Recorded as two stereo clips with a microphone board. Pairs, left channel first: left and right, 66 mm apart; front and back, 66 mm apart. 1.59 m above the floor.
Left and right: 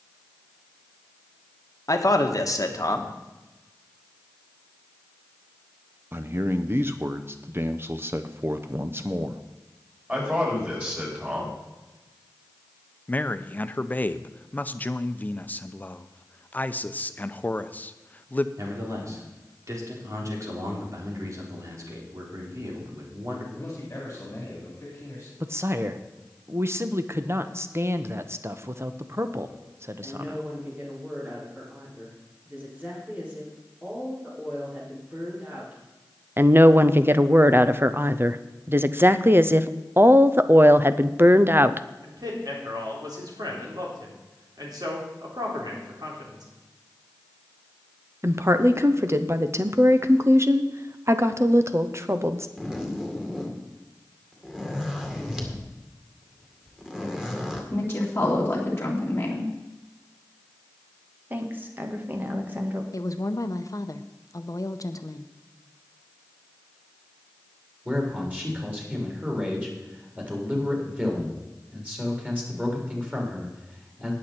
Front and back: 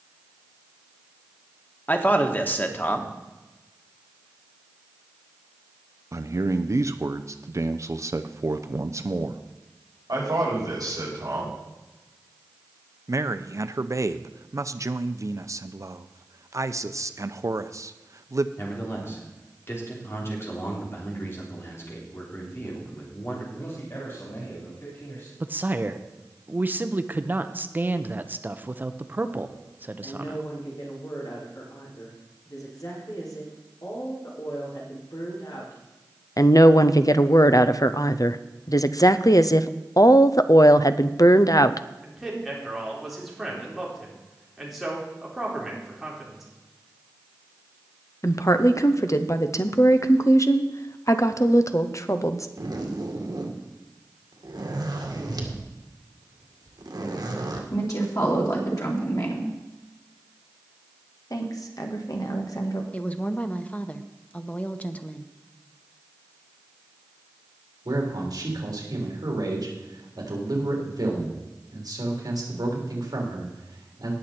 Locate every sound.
1.9 s a man speaking: 60° left, 1.3 m
6.1 s a man speaking: 140° right, 0.6 m
10.1 s a man speaking: 155° right, 5.5 m
13.1 s a man speaking: 150° left, 0.6 m
18.6 s a man speaking: 50° right, 3.5 m
23.6 s a man speaking: 40° left, 3.5 m
25.4 s a man speaking: 125° right, 0.8 m
30.0 s a woman speaking: 15° right, 5.5 m
36.4 s a woman speaking: 30° right, 0.6 m
42.0 s a man speaking: 95° right, 3.5 m
48.2 s a woman speaking: 40° right, 0.9 m
52.6 s a zipper: 170° right, 2.0 m
57.7 s a woman speaking: 30° left, 2.5 m
61.3 s a woman speaking: 30° right, 1.7 m
62.9 s a woman speaking: 65° left, 0.8 m
67.8 s a man speaking: 160° right, 3.5 m